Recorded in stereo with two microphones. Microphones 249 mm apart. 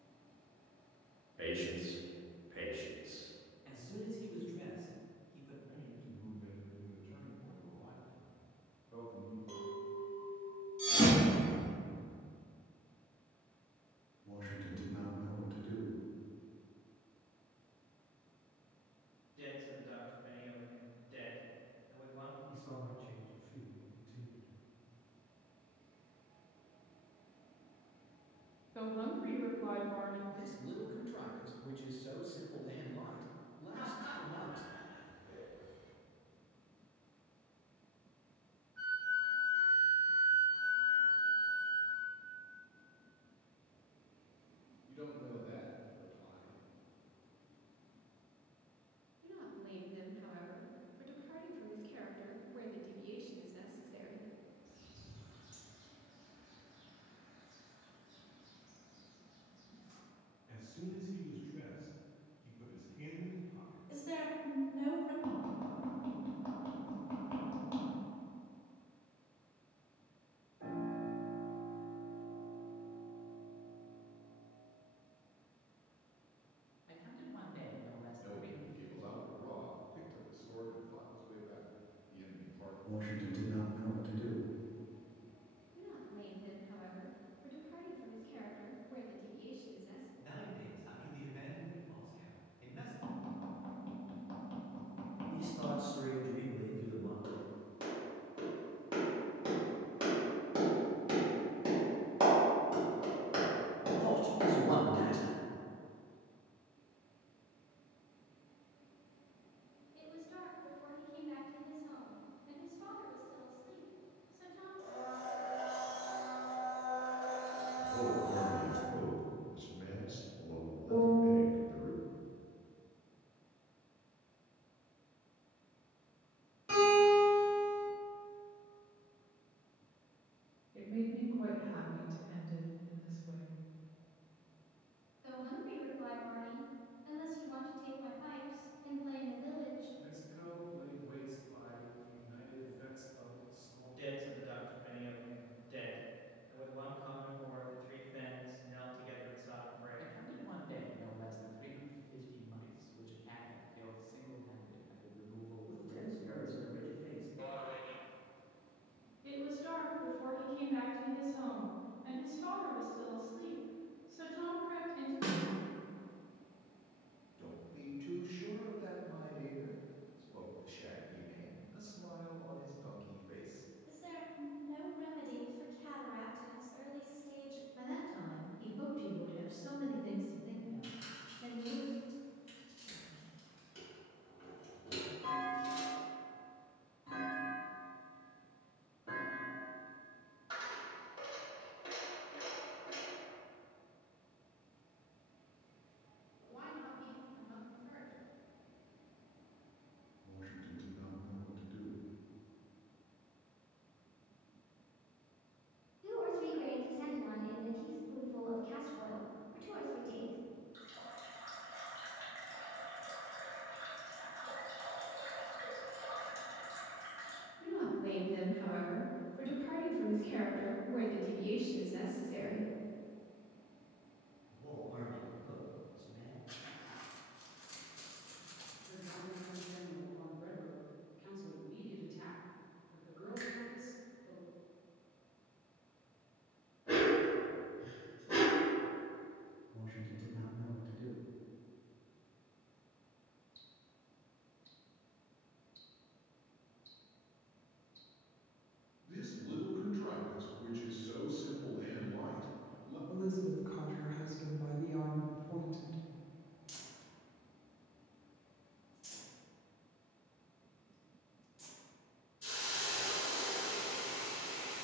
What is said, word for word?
Patience. Patience. As soon as he was dressed, he put... Paints and who has been the turning point of a lifetime, helping you go... Washington did not know what to do. Denton ducked, bending over him, dead. The wigwam? He saw my change of feeling and continued. So hungry, you replied, Barnum. This little contrivance, which is so simple and light, lasts for months. You don't know that, I replied. I do not blame him, however, for departing from his character where the deviation is necessary. As soon as he was dressed, he put his hand in his pocket. Is there no... I counted one day no less than three... Nobody gave a loud hurrah, picked up his sword, and fought his way back. The enemy party... Washington did not know what to do. I do not blame him, however, for departing from his character where the deviation is necessary. Nine days after the abandonment of Moscow, a mess... These thoughts strayed dreamily through the mind. What is one matter? It was dark before he came back to his home, and his father was still asleep. So Tom... Oh, Guardians, oh, this man's along eleven A from the route. It made me quite happy to end it in this way. So hungry, replied Barney, unless you want to take my pipes and play in the village. Mexico laid waste by the united effects of small... Denton ducked, bending over him, dead. The wigwam, common for the three fens, knelt together at stock and break. I counted one day no less than three hundred fifty mice which an advent killed single-handed by the removal... What dense nerves and a rigid face. It was dark before he came back to his home, and his father was still asleep. So Tom crept into... Don't be too sure of that, my dear, spoke the Shaggy Man, a smile on his donkey face. Is there no remedy for cataract in its early stage? By that time, he hoped he would have so many things to think about, and he would... Why not be a month deferred? Washington did not know what to do. Two or three grains of santalon in a teaspoonful of castor oil for two or three days. I do not blame him, however, for departing from his character where the deviation is necessary. Oh, Guardian, oh, this man... The Governor-General on Red Road counseled immediate attack, but the girl campus... Oh. Washington did not know what to do. This little contrivance, which is so simple and light... Elizabeth caught her husband by the arm and pointed.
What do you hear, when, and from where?
1.4 s a man speaking: 55° right (ahead or behind), 0.7 m
3.6 s a man speaking: 5° left (ahead or behind), 1.1 m
5.7 s a man speaking: 20° left (ahead or behind), 1.5 m
9.5 s a clink: 25° right (ahead or behind), 0.7 m
10.8 s a thud: 30° left (ahead or behind), 1.6 m
14.2 s a man speaking: centre (ahead or behind), 1.4 m
19.4 s a man speaking: 60° right (ahead or behind), 0.9 m
22.4 s a man speaking: 55° right (ahead or behind), 2.0 m
28.8 s a woman speaking: 5° left (ahead or behind), 0.6 m
30.3 s a man speaking: 25° left (ahead or behind), 0.6 m
33.7 s laughter: 75° right (ahead or behind), 1.7 m
38.8 s a flute: centre (ahead or behind), 1.6 m
44.9 s a man speaking: 25° right (ahead or behind), 1.4 m
49.2 s a woman speaking: 65° right (ahead or behind), 0.5 m
54.6 s a bird: 30° right (ahead or behind), 1.5 m
60.5 s a man speaking: 30° right (ahead or behind), 1.9 m
63.9 s a woman speaking: 35° left (ahead or behind), 0.9 m
65.2 s tapping: 10° left (ahead or behind), 0.9 m
70.6 s a piano: 55° right (ahead or behind), 1.8 m
76.9 s a man speaking: 50° left (ahead or behind), 0.8 m
78.2 s a man speaking: 65° left (ahead or behind), 0.8 m
82.8 s a man speaking: 60° right (ahead or behind), 1.5 m
85.8 s a woman speaking: 5° left (ahead or behind), 0.6 m
90.2 s a man speaking: 5° left (ahead or behind), 1.3 m
93.0 s tapping: 60° left (ahead or behind), 0.8 m
95.3 s a man speaking: 55° right (ahead or behind), 0.8 m
97.2 s a clap: 20° right (ahead or behind), 1.1 m
104.0 s a man speaking: 40° left (ahead or behind), 0.9 m
109.9 s a woman speaking: 20° right (ahead or behind), 1.0 m
114.8 s a blender: 55° left (ahead or behind), 0.8 m
117.8 s a man speaking: 50° left (ahead or behind), 0.8 m
120.9 s a piano: 30° left (ahead or behind), 0.7 m
126.7 s a guitar: 25° right (ahead or behind), 1.9 m
130.7 s a woman speaking: 35° right (ahead or behind), 1.5 m
135.2 s a woman speaking: 65° right (ahead or behind), 1.7 m
140.0 s a man speaking: 70° right (ahead or behind), 1.1 m
144.0 s a man speaking: 70° right (ahead or behind), 1.3 m
150.0 s a man speaking: 15° left (ahead or behind), 0.8 m
155.7 s a man speaking: 10° right (ahead or behind), 0.9 m
157.4 s a man speaking: 40° left (ahead or behind), 1.0 m
159.2 s a woman speaking: 55° right (ahead or behind), 0.9 m
165.2 s a snare drum: 80° right, 0.6 m
167.4 s a man speaking: 75° right (ahead or behind), 1.3 m
173.8 s a woman speaking: 35° right (ahead or behind), 1.6 m
177.8 s a woman speaking: 40° right (ahead or behind), 1.7 m
180.8 s a squeak: 25° left (ahead or behind), 1.4 m
185.2 s a clunk: 25° right (ahead or behind), 1.6 m
190.5 s a dropped coin: 20° right (ahead or behind), 0.9 m
196.4 s a woman speaking: centre (ahead or behind), 1.4 m
200.2 s a man speaking: 50° left (ahead or behind), 0.5 m
206.0 s a woman speaking: 5° right (ahead or behind), 1.5 m
210.7 s a running tap: 10° right (ahead or behind), 0.8 m
217.6 s a woman speaking: 10° left (ahead or behind), 1.5 m
224.5 s a man speaking: 40° right (ahead or behind), 1.9 m
226.5 s a zipper: 65° left (ahead or behind), 0.5 m
228.9 s a woman speaking: 30° left (ahead or behind), 1.3 m
233.4 s a finger snap: 60° right (ahead or behind), 0.7 m
236.9 s a dog barking: 10° left (ahead or behind), 1.6 m
239.7 s a man speaking: 40° right (ahead or behind), 1.8 m
243.6 s ticking: 10° right (ahead or behind), 0.5 m
249.0 s a man speaking: 45° right (ahead or behind), 1.0 m
253.1 s a woman speaking: 10° left (ahead or behind), 0.7 m
256.7 s crumpling: centre (ahead or behind), 0.7 m
262.4 s a hiss: 60° left (ahead or behind), 0.5 m